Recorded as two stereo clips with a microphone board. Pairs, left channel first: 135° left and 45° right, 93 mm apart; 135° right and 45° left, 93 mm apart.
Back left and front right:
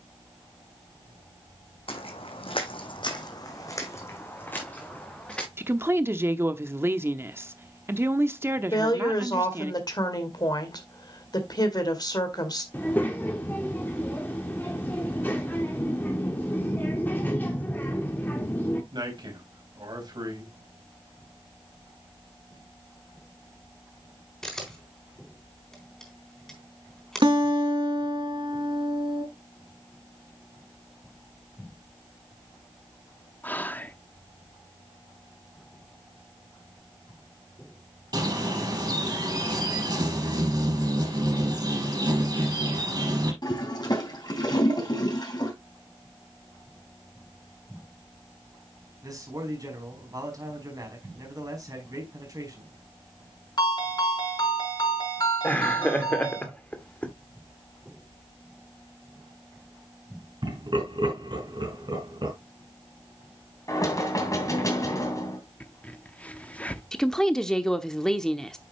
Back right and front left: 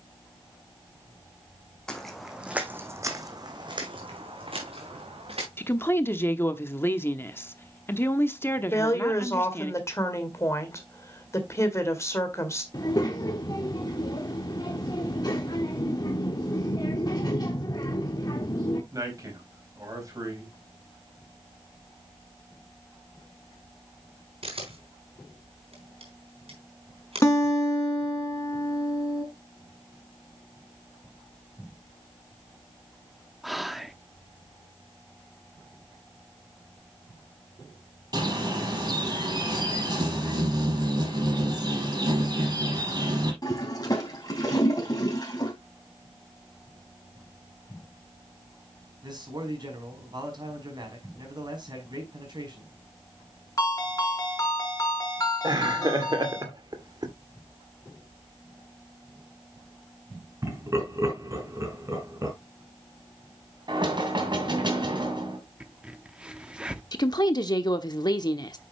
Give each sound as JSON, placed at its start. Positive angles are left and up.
{"t": 1.9, "sound": "footsteps", "azimuth_deg": 145, "distance_m": 2.0}
{"t": 5.6, "sound": "a woman speaking", "azimuth_deg": -90, "distance_m": 0.9}
{"t": 8.7, "sound": "a woman speaking", "azimuth_deg": 170, "distance_m": 2.0}
{"t": 12.7, "sound": "a child speaking", "azimuth_deg": -165, "distance_m": 1.0}
{"t": 18.9, "sound": "a man speaking", "azimuth_deg": -10, "distance_m": 4.5}
{"t": 24.4, "sound": "a camera shutter", "azimuth_deg": 50, "distance_m": 4.0}
{"t": 27.2, "sound": "a guitar", "azimuth_deg": -75, "distance_m": 3.5}
{"t": 33.4, "sound": "whispering", "azimuth_deg": 135, "distance_m": 0.7}
{"t": 38.1, "sound": "a bird", "azimuth_deg": 0, "distance_m": 5.0}
{"t": 43.4, "sound": "a toilet flushing", "azimuth_deg": 175, "distance_m": 3.0}
{"t": 49.0, "sound": "a man speaking", "azimuth_deg": 5, "distance_m": 4.5}
{"t": 53.6, "sound": "a ringtone", "azimuth_deg": 170, "distance_m": 4.0}
{"t": 55.4, "sound": "laughter", "azimuth_deg": 65, "distance_m": 1.8}
{"t": 60.4, "sound": "laughter", "azimuth_deg": -10, "distance_m": 4.5}
{"t": 63.7, "sound": "knocking", "azimuth_deg": 80, "distance_m": 2.5}
{"t": 65.6, "sound": "a crack", "azimuth_deg": 100, "distance_m": 0.8}
{"t": 66.9, "sound": "a woman speaking", "azimuth_deg": -145, "distance_m": 1.0}